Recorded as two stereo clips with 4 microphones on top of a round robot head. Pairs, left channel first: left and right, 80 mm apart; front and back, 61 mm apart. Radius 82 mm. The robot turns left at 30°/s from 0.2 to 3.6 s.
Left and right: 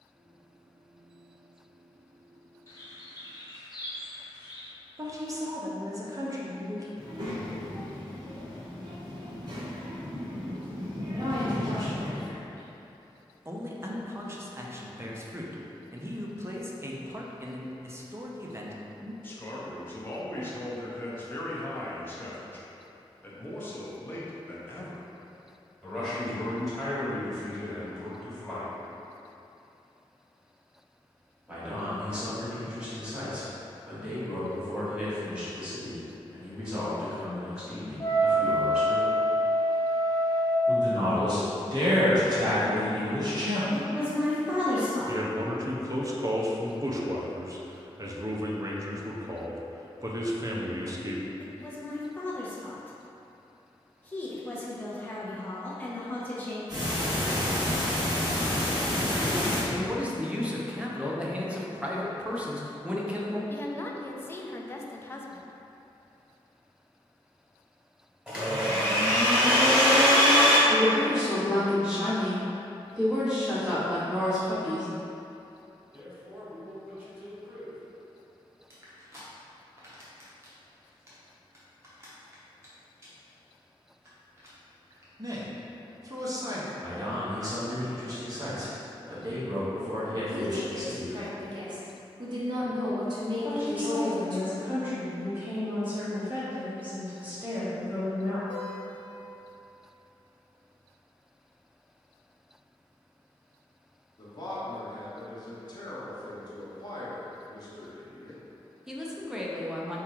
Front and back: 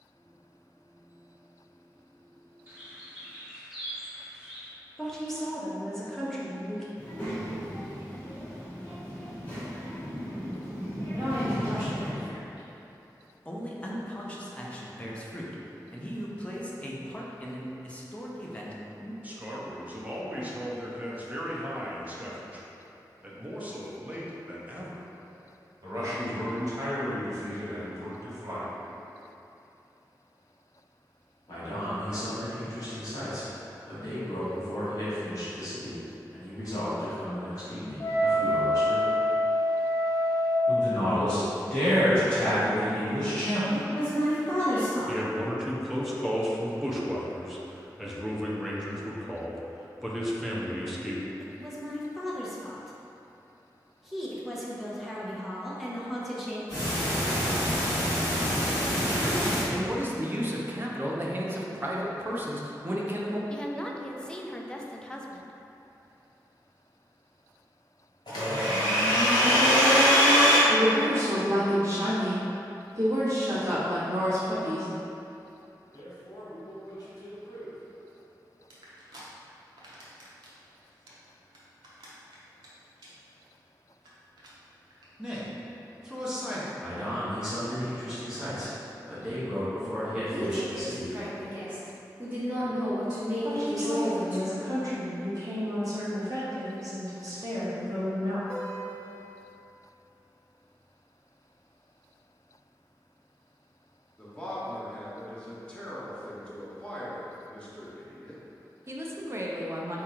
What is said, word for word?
Thought you saw them as a countryman who came. Not in Russia. Only unconscious action bears fruit, and he who plays a part in an historic event. Scarboroughs have always held their heads very high in Staffordshire, and more so late than ever. The Russians were entirely defeated and put to flight. By dawn, he saw many interesting sights, but day broke before he had finished the city, and he resolved to come the next evening, a few hours later. Would the Nautilus dare to tackle the English channel? It was my father's fault. He had one or two close calls from the bushwhackers, as roving rangers were called, but his family escaped. It was my father's fault. He it was who built Harrowby Hall and the haunted chamber. And what is the use of capital in the hands of private persons when it can... We have not yet seen her destined husband. The appears so black and shiny. The words shut up like Nora's puppies. Therefore, we will put you to the proof. Nay, throw aside. By dawn, he saw many interesting sights, but day broke before he had finished the city. Who did not know what to make of his soul as a countryman who came on certain effectives and despair of going out. The Wagner habit is a terrible thing to acquire, Mister Idiot. He listened gravely while my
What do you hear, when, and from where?
2.7 s a bird: 130° left, 1.5 m; by 4.7 s 100° left, 1.5 m
5.0 s a woman speaking: 80° right, 0.8 m
7.0 s a child speaking: 65° right, 1.5 m
11.1 s a woman speaking: 115° right, 0.9 m
13.4 s a man speaking: 55° right, 0.7 m
19.2 s a man speaking: 135° left, 0.9 m
25.8 s a man speaking: straight behind, 1.8 m
31.5 s a man speaking: 15° right, 1.9 m
38.0 s a flute: 30° left, 0.9 m
40.7 s a man speaking: 70° right, 1.7 m
43.7 s a woman speaking: 35° right, 0.9 m
45.1 s a man speaking: 90° right, 0.7 m
51.4 s a woman speaking: 95° left, 0.8 m
56.7 s ticking: 55° right, 1.9 m
59.7 s a man speaking: 155° right, 0.6 m
63.5 s a woman speaking: 65° left, 0.5 m
68.3 s a blender: 15° right, 1.5 m
70.7 s a woman speaking: 170° right, 1.2 m
75.9 s a man speaking: 20° right, 1.7 m
78.7 s crushing: 155° right, 0.5 m
85.2 s a man speaking: 100° right, 0.9 m
86.8 s a man speaking: 100° right, 1.3 m
90.2 s a woman speaking: 115° right, 1.1 m
93.4 s a woman speaking: 160° right, 1.5 m
98.5 s a guitar: 75° left, 0.9 m
104.2 s a man speaking: 75° left, 1.3 m
108.9 s a woman speaking: 170° right, 0.6 m